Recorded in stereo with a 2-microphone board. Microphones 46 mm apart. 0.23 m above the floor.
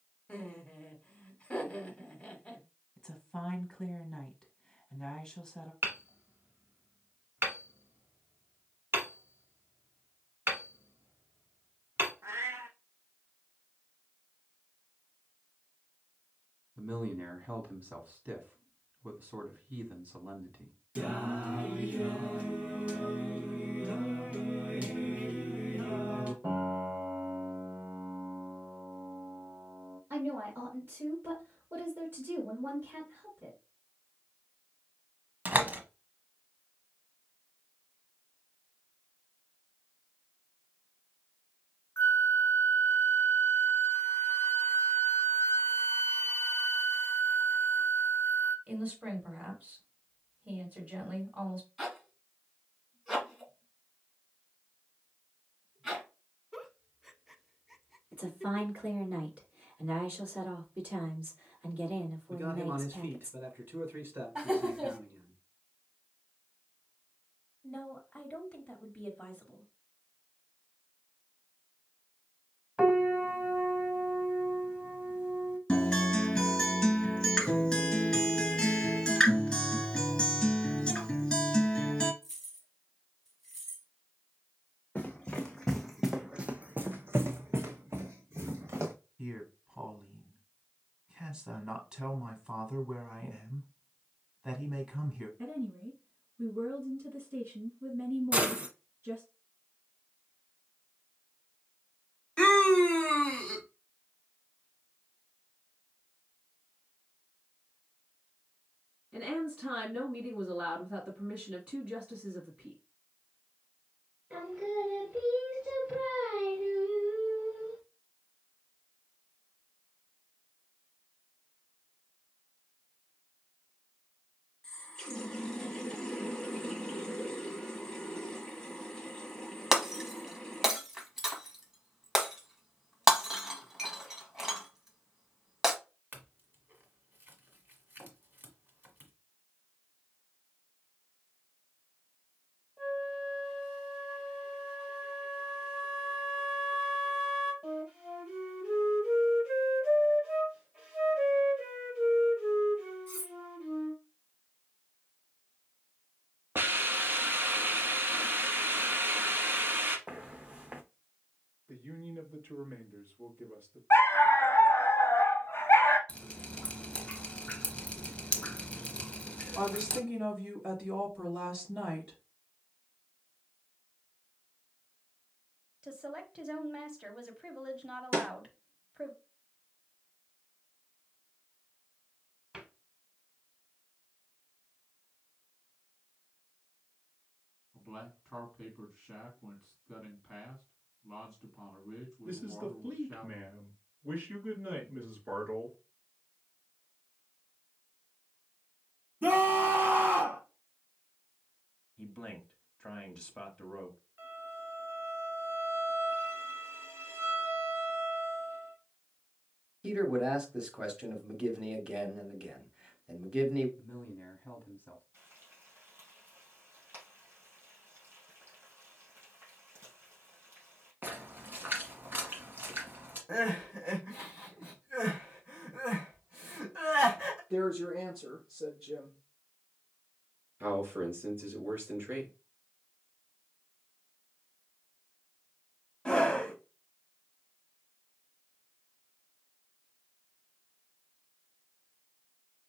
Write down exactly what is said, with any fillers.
It's a fine, clear night, and I shall set up. The millionaire held himself stiff, with a sort of heathen solemnity. I know I oughtn't to, but what is there to do when one can't help it? In the spring, perhaps, he answered gently, almost. It's a fine, clear night, and I shall set off betimes and get in afore the night's packets. We got him on his feet, but after two or three steps, he sank down again. No, I don't think that would be advisable. Dear Pauline, canst thou not tell my father where I am, that he may come here? At any rate, we whirled into the station with many more, just... In Anne's time, no meeting was allowed without the permission of two justices of the peace. I'm gonna be surprised. The union of the two remainders will give us the... I was thinking of you at the opera last night. To select his own master was a privilege not allowed. Pri- A black tar-papered shack went scudding past, lodged upon a ridge with This is the fleet, ma'am. Wish you good night, Missus Bartle. Ah! He blinked, trying to spot the rope. Peter would ask this question of McGivney again and again, and McGivney, the millionaire, held himself. There's your answer, said Jim. How, for instance, is it worse than trade?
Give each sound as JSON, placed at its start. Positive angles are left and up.
{"t": 0.3, "sound": "laughter", "side_deg": 20, "distance_m": 1.1}
{"t": 3.0, "sound": "a woman speaking", "side_deg": 15, "distance_m": 1.2}
{"t": 5.8, "sound": "hammering", "side_deg": -60, "distance_m": 1.3}
{"t": 12.2, "sound": "a cat meowing", "side_deg": -80, "distance_m": 1.0}
{"t": 16.8, "sound": "a man speaking", "side_deg": -40, "distance_m": 2.0}
{"t": 20.9, "sound": "singing", "side_deg": -30, "distance_m": 1.4}
{"t": 26.4, "sound": "a piano", "side_deg": -50, "distance_m": 3.5}
{"t": 30.1, "sound": "a woman speaking", "side_deg": -45, "distance_m": 3.0}
{"t": 35.5, "sound": "a door slam", "side_deg": -40, "distance_m": 1.0}
{"t": 42.0, "sound": "a flute", "side_deg": 55, "distance_m": 0.6}
{"t": 48.7, "sound": "a woman speaking", "side_deg": -30, "distance_m": 1.9}
{"t": 51.8, "sound": "a zipper", "side_deg": -10, "distance_m": 2.5}
{"t": 56.5, "sound": "a giggle", "side_deg": -5, "distance_m": 0.5}
{"t": 58.1, "sound": "a woman speaking", "side_deg": -35, "distance_m": 3.5}
{"t": 62.3, "sound": "a man speaking", "side_deg": -50, "distance_m": 2.0}
{"t": 64.3, "sound": "laughter", "side_deg": -15, "distance_m": 1.0}
{"t": 67.6, "sound": "a woman speaking", "side_deg": 20, "distance_m": 1.0}
{"t": 72.8, "sound": "a piano", "side_deg": -20, "distance_m": 1.8}
{"t": 75.7, "sound": "a guitar", "side_deg": 15, "distance_m": 1.4}
{"t": 82.2, "sound": "keys jangling", "side_deg": -5, "distance_m": 1.8}
{"t": 85.0, "sound": "running footsteps", "side_deg": 30, "distance_m": 1.0}
{"t": 89.2, "sound": "a man speaking", "side_deg": -15, "distance_m": 1.5}
{"t": 95.4, "sound": "a woman speaking", "side_deg": -55, "distance_m": 3.0}
{"t": 98.3, "sound": "a gunshot", "side_deg": -30, "distance_m": 0.9}
{"t": 102.4, "sound": "a scream", "side_deg": 20, "distance_m": 1.3}
{"t": 109.1, "sound": "a woman speaking", "side_deg": -35, "distance_m": 2.5}
{"t": 114.3, "sound": "singing", "side_deg": -30, "distance_m": 3.5}
{"t": 124.6, "sound": "a running tap", "side_deg": 10, "distance_m": 1.0}
{"t": 129.7, "sound": "breaking glass", "side_deg": -10, "distance_m": 1.0}
{"t": 136.1, "sound": "a clink", "side_deg": -50, "distance_m": 1.5}
{"t": 142.8, "sound": "a flute", "side_deg": -10, "distance_m": 1.7}
{"t": 147.6, "sound": "a flute", "side_deg": -25, "distance_m": 3.0}
{"t": 153.1, "sound": "cutlery clinking", "side_deg": -50, "distance_m": 3.5}
{"t": 156.6, "sound": "a hiss", "side_deg": -55, "distance_m": 0.8}
{"t": 160.1, "sound": "footsteps", "side_deg": -20, "distance_m": 0.7}
{"t": 161.7, "sound": "a man speaking", "side_deg": -50, "distance_m": 2.5}
{"t": 163.9, "sound": "a dog barking", "side_deg": 60, "distance_m": 0.8}
{"t": 166.1, "sound": "dripping", "side_deg": 25, "distance_m": 0.9}
{"t": 169.6, "sound": "a woman speaking", "side_deg": -25, "distance_m": 3.5}
{"t": 175.8, "sound": "a woman speaking", "side_deg": -20, "distance_m": 1.1}
{"t": 178.1, "sound": "a snare drum", "side_deg": -45, "distance_m": 3.0}
{"t": 182.5, "sound": "a cupboard door", "side_deg": -20, "distance_m": 1.3}
{"t": 187.7, "sound": "a man speaking", "side_deg": 0, "distance_m": 2.0}
{"t": 192.2, "sound": "a man speaking", "side_deg": -45, "distance_m": 2.5}
{"t": 199.2, "sound": "a scream", "side_deg": -50, "distance_m": 1.8}
{"t": 202.0, "sound": "a man speaking", "side_deg": 15, "distance_m": 1.0}
{"t": 204.2, "sound": "a violin", "side_deg": -70, "distance_m": 1.1}
{"t": 209.8, "sound": "a man speaking", "side_deg": -20, "distance_m": 1.1}
{"t": 213.8, "sound": "a man speaking", "side_deg": 40, "distance_m": 1.2}
{"t": 215.1, "sound": "frying", "side_deg": -55, "distance_m": 3.5}
{"t": 221.0, "sound": "a splash", "side_deg": -50, "distance_m": 1.4}
{"t": 223.3, "sound": "crying", "side_deg": -30, "distance_m": 3.5}
{"t": 227.5, "sound": "a woman speaking", "side_deg": -25, "distance_m": 3.0}
{"t": 230.6, "sound": "a man speaking", "side_deg": -50, "distance_m": 2.5}
{"t": 236.1, "sound": "a scream", "side_deg": 20, "distance_m": 1.2}